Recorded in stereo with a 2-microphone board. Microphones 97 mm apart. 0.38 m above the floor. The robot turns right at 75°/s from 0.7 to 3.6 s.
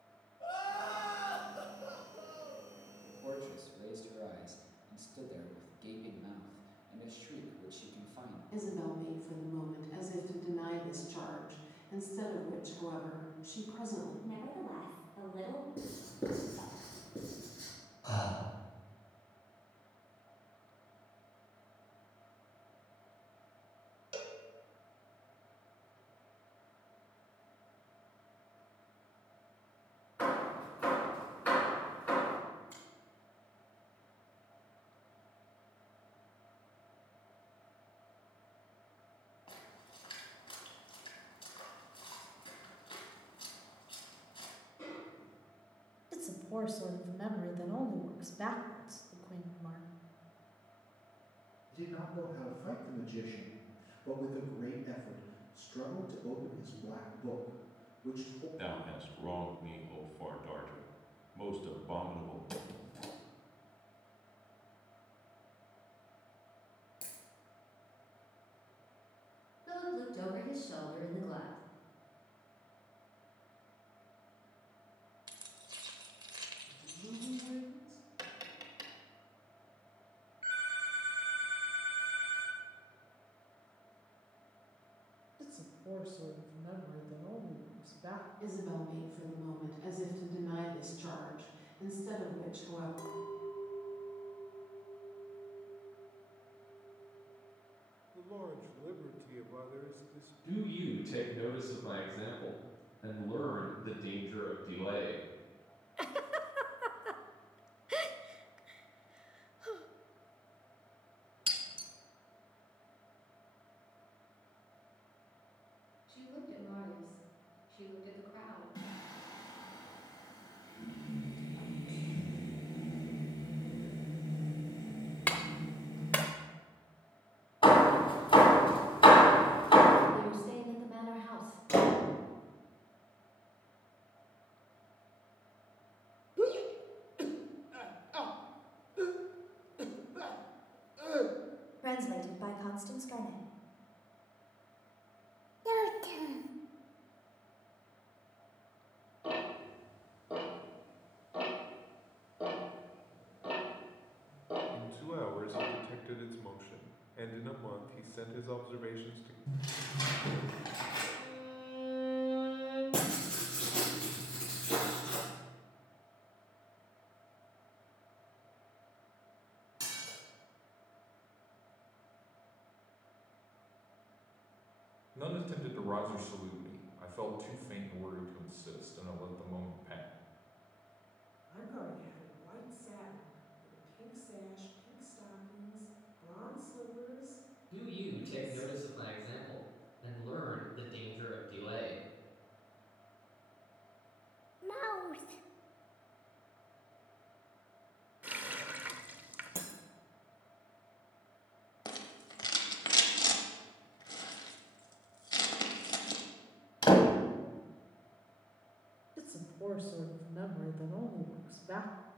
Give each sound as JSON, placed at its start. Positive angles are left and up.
{"t": 0.4, "sound": "crying", "azimuth_deg": 110, "distance_m": 1.5}
{"t": 3.1, "sound": "a man speaking", "azimuth_deg": -95, "distance_m": 1.9}
{"t": 8.5, "sound": "a woman speaking", "side_deg": 25, "distance_m": 2.5}
{"t": 14.2, "sound": "a woman speaking", "side_deg": 35, "distance_m": 3.5}
{"t": 15.8, "sound": "writing", "side_deg": 20, "distance_m": 4.5}
{"t": 18.0, "sound": "breathing", "side_deg": 40, "distance_m": 1.8}
{"t": 24.1, "sound": "a cowbell", "side_deg": -65, "distance_m": 1.2}
{"t": 30.2, "sound": "hammering", "side_deg": 15, "distance_m": 3.5}
{"t": 32.7, "sound": "a finger snap", "side_deg": 25, "distance_m": 5.0}
{"t": 39.5, "sound": "a splash", "side_deg": 70, "distance_m": 2.0}
{"t": 44.8, "sound": "a snare drum", "side_deg": 25, "distance_m": 4.5}
{"t": 46.1, "sound": "a woman speaking", "side_deg": -5, "distance_m": 1.7}
{"t": 51.7, "sound": "a man speaking", "side_deg": 25, "distance_m": 4.5}
{"t": 58.6, "sound": "a man speaking", "side_deg": -5, "distance_m": 2.0}
{"t": 62.5, "sound": "a squeak", "side_deg": 5, "distance_m": 1.3}
{"t": 67.0, "sound": "a dropped coin", "side_deg": 65, "distance_m": 2.5}
{"t": 69.7, "sound": "a woman speaking", "side_deg": 40, "distance_m": 4.5}
{"t": 75.3, "sound": "keys jangling", "side_deg": -50, "distance_m": 0.9}
{"t": 76.7, "sound": "a woman speaking", "side_deg": -30, "distance_m": 2.5}
{"t": 78.2, "sound": "tapping", "side_deg": -40, "distance_m": 1.5}
{"t": 80.4, "sound": "a phone ringing", "side_deg": 80, "distance_m": 4.5}
{"t": 85.4, "sound": "a woman speaking", "side_deg": -45, "distance_m": 1.3}
{"t": 88.4, "sound": "a woman speaking", "side_deg": -15, "distance_m": 4.0}
{"t": 93.0, "sound": "a clink", "side_deg": 40, "distance_m": 1.0}
{"t": 98.1, "sound": "a man speaking", "side_deg": -25, "distance_m": 0.9}
{"t": 100.4, "sound": "a man speaking", "side_deg": 35, "distance_m": 2.0}
{"t": 106.0, "sound": "a giggle", "side_deg": -10, "distance_m": 0.5}
{"t": 111.5, "sound": "breaking glass", "side_deg": -75, "distance_m": 1.0}
{"t": 116.1, "sound": "a woman speaking", "side_deg": 45, "distance_m": 4.5}
{"t": 118.8, "sound": "singing", "side_deg": 45, "distance_m": 1.3}
{"t": 125.3, "sound": "a clap", "side_deg": 15, "distance_m": 0.9}
{"t": 127.6, "sound": "hammering", "side_deg": 65, "distance_m": 2.5}
{"t": 130.1, "sound": "a woman speaking", "side_deg": -15, "distance_m": 1.7}
{"t": 131.7, "sound": "a door slam", "side_deg": 25, "distance_m": 4.0}
{"t": 136.4, "sound": "a shout", "side_deg": -15, "distance_m": 1.0}
{"t": 141.8, "sound": "a woman speaking", "side_deg": 35, "distance_m": 1.5}
{"t": 145.7, "sound": "a child speaking", "side_deg": -35, "distance_m": 0.6}
{"t": 149.2, "sound": "ticking", "side_deg": -10, "distance_m": 3.5}
{"t": 154.7, "sound": "a man speaking", "side_deg": 25, "distance_m": 1.2}
{"t": 159.5, "sound": "tearing paper", "side_deg": 45, "distance_m": 2.5}
{"t": 161.1, "sound": "a violin", "side_deg": -50, "distance_m": 2.5}
{"t": 162.9, "sound": "writing", "side_deg": 10, "distance_m": 3.0}
{"t": 169.8, "sound": "dishes clattering", "side_deg": -40, "distance_m": 3.0}
{"t": 175.2, "sound": "a man speaking", "side_deg": -25, "distance_m": 1.6}
{"t": 181.5, "sound": "a woman speaking", "side_deg": 0, "distance_m": 4.0}
{"t": 187.7, "sound": "a man speaking", "side_deg": 75, "distance_m": 4.5}
{"t": 194.6, "sound": "a child speaking", "side_deg": 15, "distance_m": 0.5}
{"t": 198.2, "sound": "a running tap", "side_deg": -20, "distance_m": 0.5}
{"t": 199.6, "sound": "breaking glass", "side_deg": -30, "distance_m": 1.5}
{"t": 201.8, "sound": "a rattle", "side_deg": 50, "distance_m": 1.0}
{"t": 206.8, "sound": "a door slam", "side_deg": 60, "distance_m": 1.3}
{"t": 209.2, "sound": "a woman speaking", "side_deg": -20, "distance_m": 0.9}